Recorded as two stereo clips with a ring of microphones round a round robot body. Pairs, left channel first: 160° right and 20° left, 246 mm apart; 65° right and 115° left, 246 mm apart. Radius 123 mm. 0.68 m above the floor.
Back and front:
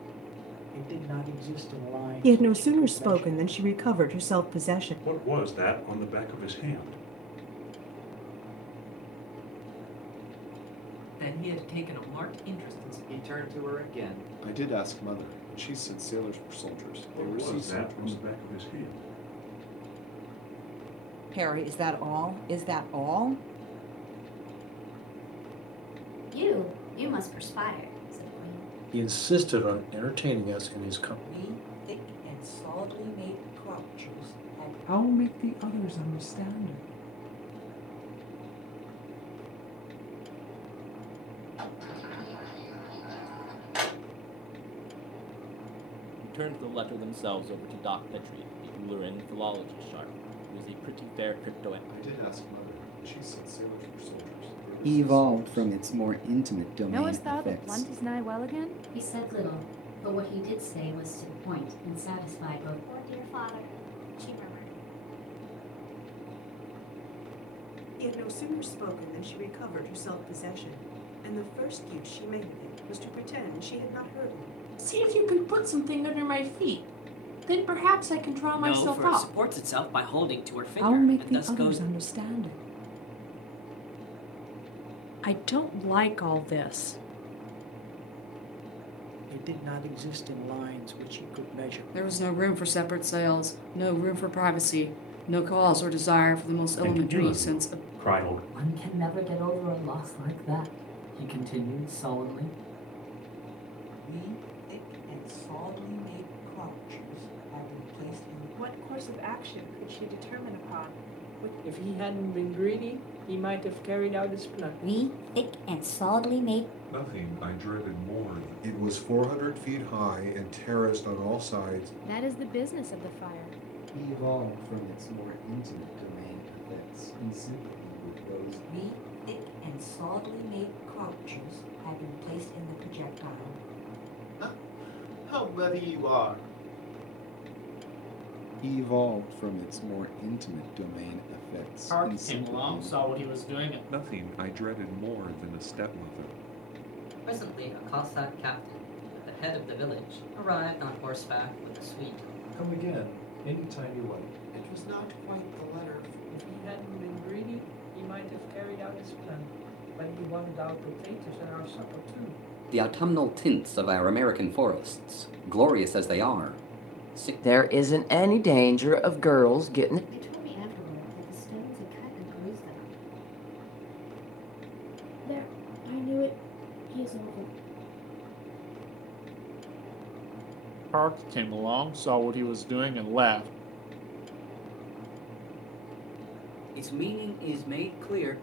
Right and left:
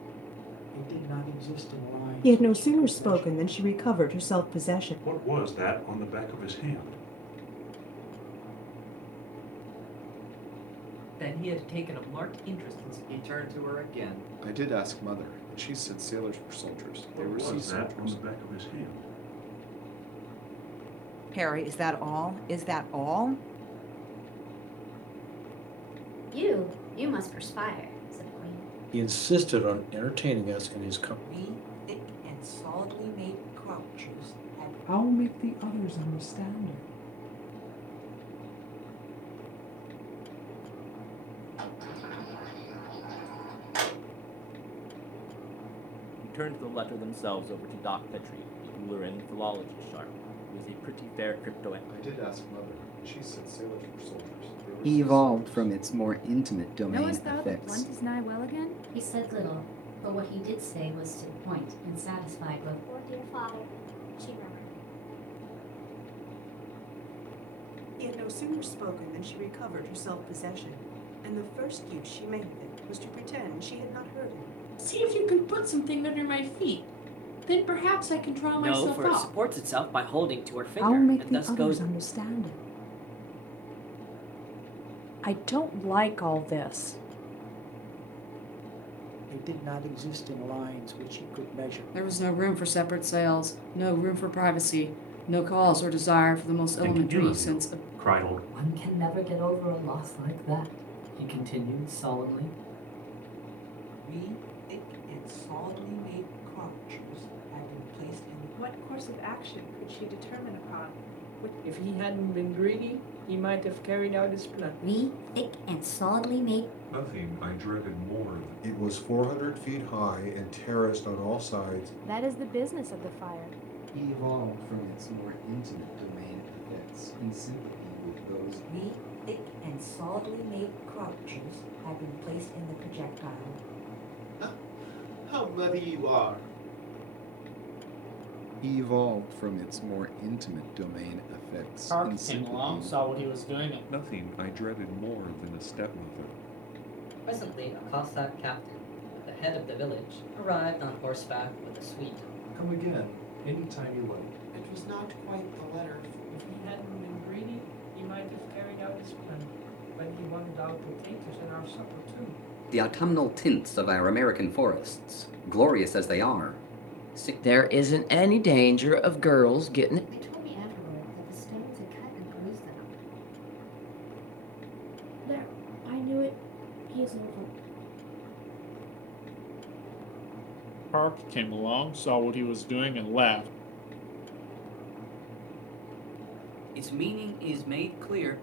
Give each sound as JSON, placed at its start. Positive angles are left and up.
{"t": 0.7, "sound": "a man speaking", "azimuth_deg": -55, "distance_m": 1.3}
{"t": 2.2, "sound": "a woman speaking", "azimuth_deg": -10, "distance_m": 0.6}
{"t": 5.0, "sound": "a man speaking", "azimuth_deg": -115, "distance_m": 2.0}
{"t": 11.2, "sound": "a man speaking", "azimuth_deg": -155, "distance_m": 3.0}
{"t": 13.1, "sound": "a man speaking", "azimuth_deg": 110, "distance_m": 1.9}
{"t": 14.4, "sound": "a man speaking", "azimuth_deg": 145, "distance_m": 1.0}
{"t": 17.1, "sound": "a man speaking", "azimuth_deg": 145, "distance_m": 6.0}
{"t": 21.3, "sound": "a woman speaking", "azimuth_deg": 20, "distance_m": 0.6}
{"t": 26.3, "sound": "a woman speaking", "azimuth_deg": -155, "distance_m": 3.0}
{"t": 28.9, "sound": "a man speaking", "azimuth_deg": 75, "distance_m": 1.0}
{"t": 31.2, "sound": "a woman speaking", "azimuth_deg": 135, "distance_m": 2.5}
{"t": 34.9, "sound": "a woman speaking", "azimuth_deg": -115, "distance_m": 0.7}
{"t": 41.6, "sound": "a sliding door", "azimuth_deg": 110, "distance_m": 3.5}
{"t": 46.2, "sound": "a man speaking", "azimuth_deg": -5, "distance_m": 0.6}
{"t": 51.9, "sound": "a man speaking", "azimuth_deg": -150, "distance_m": 3.0}
{"t": 54.8, "sound": "a man speaking", "azimuth_deg": 25, "distance_m": 0.7}
{"t": 56.9, "sound": "a woman speaking", "azimuth_deg": -65, "distance_m": 0.6}
{"t": 58.9, "sound": "a woman speaking", "azimuth_deg": 150, "distance_m": 4.0}
{"t": 62.9, "sound": "a woman speaking", "azimuth_deg": -140, "distance_m": 2.0}
{"t": 68.0, "sound": "a woman speaking", "azimuth_deg": 160, "distance_m": 1.6}
{"t": 74.8, "sound": "a woman speaking", "azimuth_deg": -50, "distance_m": 1.4}
{"t": 78.6, "sound": "a man speaking", "azimuth_deg": -165, "distance_m": 1.2}
{"t": 80.8, "sound": "a woman speaking", "azimuth_deg": -10, "distance_m": 0.8}
{"t": 85.2, "sound": "a woman speaking", "azimuth_deg": -145, "distance_m": 0.6}
{"t": 89.3, "sound": "a man speaking", "azimuth_deg": 40, "distance_m": 0.8}
{"t": 91.9, "sound": "a woman speaking", "azimuth_deg": -115, "distance_m": 1.0}
{"t": 96.8, "sound": "a man speaking", "azimuth_deg": 140, "distance_m": 3.0}
{"t": 98.5, "sound": "a man speaking", "azimuth_deg": 115, "distance_m": 5.5}
{"t": 104.0, "sound": "a woman speaking", "azimuth_deg": 125, "distance_m": 5.5}
{"t": 108.6, "sound": "a woman speaking", "azimuth_deg": -30, "distance_m": 1.1}
{"t": 111.6, "sound": "a woman speaking", "azimuth_deg": 115, "distance_m": 1.8}
{"t": 114.8, "sound": "a woman speaking", "azimuth_deg": -100, "distance_m": 1.0}
{"t": 116.9, "sound": "a man speaking", "azimuth_deg": 135, "distance_m": 3.5}
{"t": 118.6, "sound": "a man speaking", "azimuth_deg": -20, "distance_m": 1.4}
{"t": 122.0, "sound": "a woman speaking", "azimuth_deg": -175, "distance_m": 0.6}
{"t": 123.9, "sound": "a man speaking", "azimuth_deg": 145, "distance_m": 4.0}
{"t": 128.7, "sound": "a woman speaking", "azimuth_deg": -165, "distance_m": 3.0}
{"t": 134.4, "sound": "a man speaking", "azimuth_deg": 165, "distance_m": 4.5}
{"t": 138.6, "sound": "a man speaking", "azimuth_deg": 145, "distance_m": 0.7}
{"t": 141.9, "sound": "a man speaking", "azimuth_deg": -175, "distance_m": 3.0}
{"t": 143.9, "sound": "a man speaking", "azimuth_deg": -20, "distance_m": 0.6}
{"t": 147.3, "sound": "a man speaking", "azimuth_deg": -125, "distance_m": 3.5}
{"t": 152.5, "sound": "a man speaking", "azimuth_deg": 135, "distance_m": 5.5}
{"t": 154.5, "sound": "a woman speaking", "azimuth_deg": 150, "distance_m": 3.5}
{"t": 156.3, "sound": "a woman speaking", "azimuth_deg": 110, "distance_m": 4.0}
{"t": 162.7, "sound": "a man speaking", "azimuth_deg": -40, "distance_m": 0.9}
{"t": 167.4, "sound": "a woman speaking", "azimuth_deg": -85, "distance_m": 0.5}
{"t": 170.1, "sound": "a woman speaking", "azimuth_deg": 160, "distance_m": 5.5}
{"t": 175.2, "sound": "a woman speaking", "azimuth_deg": 145, "distance_m": 6.0}
{"t": 180.9, "sound": "a man speaking", "azimuth_deg": -40, "distance_m": 0.5}
{"t": 186.8, "sound": "a man speaking", "azimuth_deg": 125, "distance_m": 1.9}